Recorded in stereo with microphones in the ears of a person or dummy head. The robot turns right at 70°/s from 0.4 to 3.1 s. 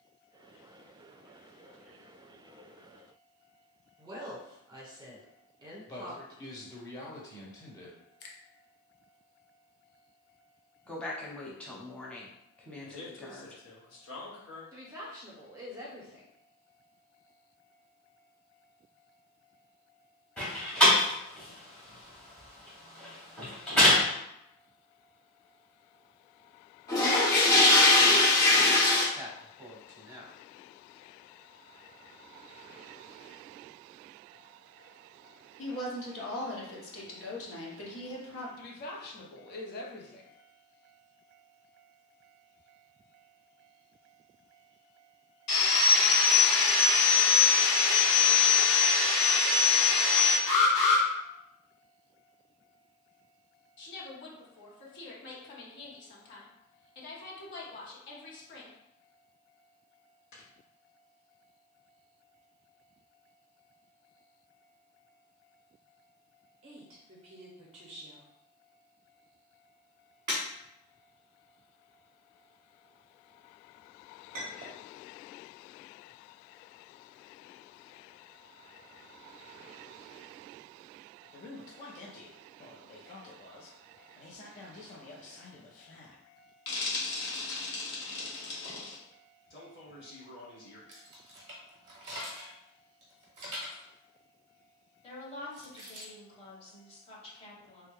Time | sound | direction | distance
4.0 | a woman speaking | 25° right (ahead or behind) | 1.0 m
5.9 | a man speaking | 20° left (ahead or behind) | 1.0 m
8.2 | a finger snap | 55° left (ahead or behind) | 0.6 m
10.9 | a woman speaking | 10° left (ahead or behind) | 0.7 m
12.8 | a man speaking | 80° left | 1.4 m
14.7 | a woman speaking | 10° right (ahead or behind) | 0.6 m
20.4 | a door slam | 10° left (ahead or behind) | 1.1 m
26.9 | a toilet flushing | 20° left (ahead or behind) | 0.9 m
29.1 | a man speaking | 10° right (ahead or behind) | 0.7 m
35.6 | a woman speaking | 65° left (ahead or behind) | 1.2 m
38.6 | a woman speaking | 50° left (ahead or behind) | 0.9 m
45.5 | sawing | 85° left | 1.4 m
50.5 | an alarm | 55° left (ahead or behind) | 1.8 m
53.8 | a woman speaking | 55° left (ahead or behind) | 1.2 m
60.3 | snoring | 55° left (ahead or behind) | 0.8 m
66.6 | a woman speaking | 25° right (ahead or behind) | 0.6 m
70.3 | breaking glass | 15° right (ahead or behind) | 1.3 m
74.3 | a clink | 30° right (ahead or behind) | 0.6 m
81.3 | a man speaking | 40° left (ahead or behind) | 0.5 m
86.7 | frying | 60° left (ahead or behind) | 1.3 m
89.5 | a man speaking | 60° left (ahead or behind) | 1.5 m
90.9 | keys jangling | 25° right (ahead or behind) | 0.7 m
95.0 | a woman speaking | 30° left (ahead or behind) | 1.2 m